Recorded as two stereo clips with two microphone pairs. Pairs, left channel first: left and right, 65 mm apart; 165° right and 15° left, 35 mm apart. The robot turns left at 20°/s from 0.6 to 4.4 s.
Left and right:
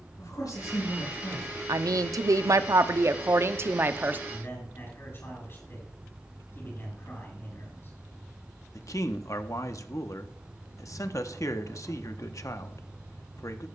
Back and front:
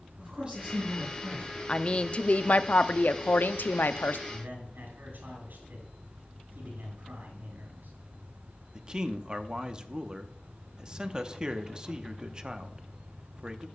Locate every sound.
0.2 s a man speaking: 75° left, 6 m; by 1.5 s 60° left, 6 m
1.7 s a woman speaking: 105° right, 0.5 m; by 4.2 s 155° right, 0.5 m
4.3 s a man speaking: 35° left, 7.5 m
8.7 s a man speaking: 85° left, 0.9 m